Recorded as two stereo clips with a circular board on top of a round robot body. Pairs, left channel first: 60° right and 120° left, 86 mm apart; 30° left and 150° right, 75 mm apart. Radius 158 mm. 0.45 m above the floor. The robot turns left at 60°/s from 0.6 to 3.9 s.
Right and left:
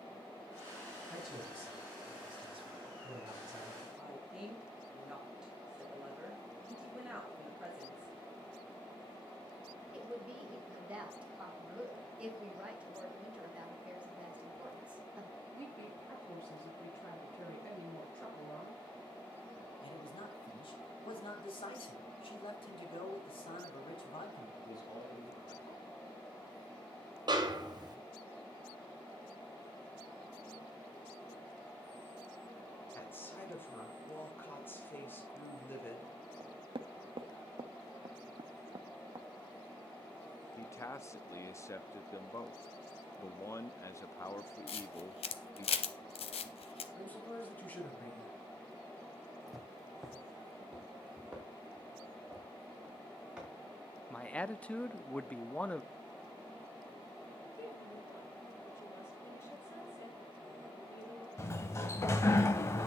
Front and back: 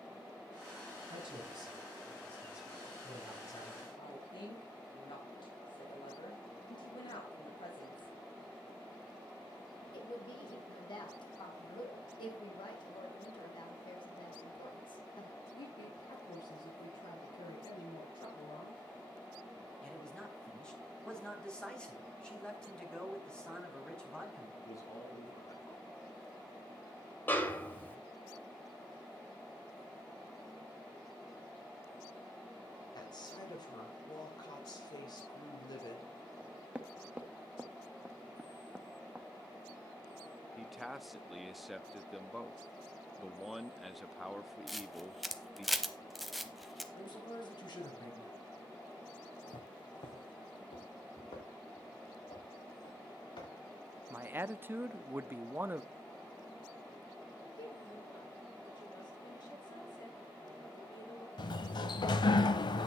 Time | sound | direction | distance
1.1 | a man speaking | 140° right | 6 m
4.0 | a woman speaking | 40° left | 3.5 m
9.9 | a woman speaking | 45° left | 2.5 m
15.5 | a woman speaking | 10° left | 7.5 m
19.8 | a man speaking | 50° right | 4 m
24.6 | a man speaking | 15° right | 6.5 m
27.3 | a snare drum | 90° left | 2 m
33.0 | a woman speaking | 5° left | 2.5 m
36.4 | knocking | 135° left | 1.1 m
40.6 | a man speaking | 65° right | 0.7 m
44.7 | a camera shutter | 60° right | 0.7 m
46.9 | a man speaking | 10° left | 4 m
49.5 | footsteps | 30° left | 1.6 m
54.1 | a man speaking | 120° right | 0.8 m
57.4 | a woman speaking | 5° left | 9 m
61.4 | a sliding door | straight ahead | 0.5 m